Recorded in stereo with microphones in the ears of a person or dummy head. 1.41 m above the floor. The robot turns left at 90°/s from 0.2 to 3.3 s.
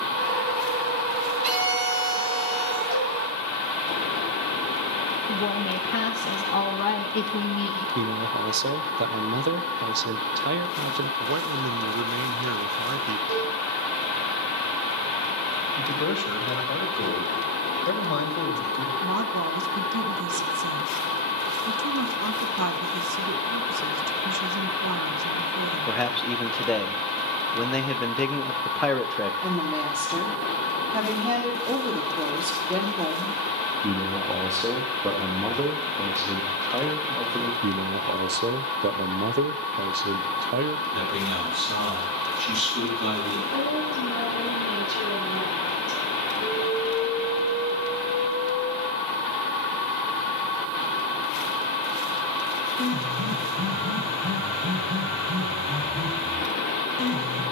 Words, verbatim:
One may pass as all right if we meet. You know also that my mother has an entire mountain of white women will remain here with my people. The grocer had a article. Ever mindful of the good. Margot is completely success. We're too much occupied with his secret purposes to push his inquiries any further. Perhaps even today, when they had been digging up the pirate treasure. And the master, having handed over the clothes, went home. You know also that my mother has an entire mountain. You know also that my mother has an entire. Stepping outside, she stood by the old mother nature of night.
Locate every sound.
1.4 s a violin: 40° right, 3.5 m; by 2.8 s 165° right, 3.5 m
2.9 s a cowbell: 60° right (ahead or behind), 2 m
5.3 s a woman speaking: 45° left (ahead or behind), 1.1 m
8.0 s a man speaking: 60° right (ahead or behind), 0.7 m
11.2 s a man speaking: 65° right (ahead or behind), 0.6 m
13.3 s a cowbell: 45° right (ahead or behind), 4 m
15.8 s a man speaking: 55° left (ahead or behind), 3 m
19.0 s a woman speaking: 70° right (ahead or behind), 1.4 m
25.9 s a man speaking: 10° left (ahead or behind), 1.0 m
29.4 s a woman speaking: 30° right (ahead or behind), 3 m
33.8 s a man speaking: 10° right (ahead or behind), 1.6 m
37.6 s a man speaking: 40° right (ahead or behind), 0.5 m
40.9 s a man speaking: 60° right (ahead or behind), 9 m
43.5 s a woman speaking: 80° right, 7 m
46.4 s an alarm: 70° right (ahead or behind), 5.5 m
52.8 s a piano: 60° right (ahead or behind), 8 m